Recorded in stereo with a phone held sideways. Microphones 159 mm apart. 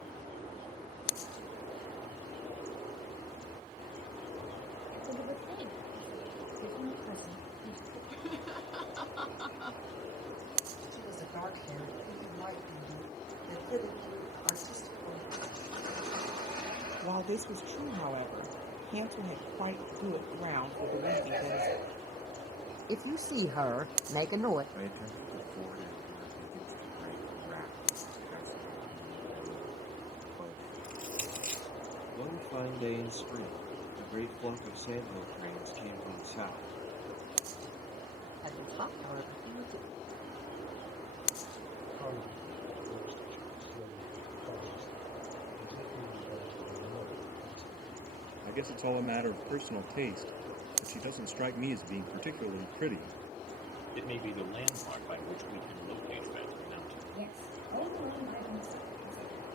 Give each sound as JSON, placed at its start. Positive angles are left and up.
{"t": 4.9, "sound": "a woman speaking", "side_deg": -60, "distance_m": 1.4}
{"t": 6.6, "sound": "a woman speaking", "side_deg": 30, "distance_m": 8.5}
{"t": 8.1, "sound": "laughter", "side_deg": 0, "distance_m": 2.5}
{"t": 10.9, "sound": "a woman speaking", "side_deg": 25, "distance_m": 6.0}
{"t": 15.3, "sound": "sawing", "side_deg": -25, "distance_m": 9.0}
{"t": 17.0, "sound": "a woman speaking", "side_deg": -40, "distance_m": 1.2}
{"t": 20.7, "sound": "a shout", "side_deg": -75, "distance_m": 3.5}
{"t": 22.9, "sound": "a woman speaking", "side_deg": -20, "distance_m": 0.5}
{"t": 24.7, "sound": "a man speaking", "side_deg": -15, "distance_m": 1.7}
{"t": 30.8, "sound": "crushing", "side_deg": 50, "distance_m": 5.5}
{"t": 32.1, "sound": "a man speaking", "side_deg": 40, "distance_m": 1.8}
{"t": 38.4, "sound": "a man speaking", "side_deg": -30, "distance_m": 1.8}
{"t": 42.0, "sound": "a man speaking", "side_deg": -5, "distance_m": 4.5}
{"t": 48.4, "sound": "a man speaking", "side_deg": -60, "distance_m": 0.7}
{"t": 54.0, "sound": "a man speaking", "side_deg": 45, "distance_m": 1.6}
{"t": 57.1, "sound": "a woman speaking", "side_deg": -80, "distance_m": 3.0}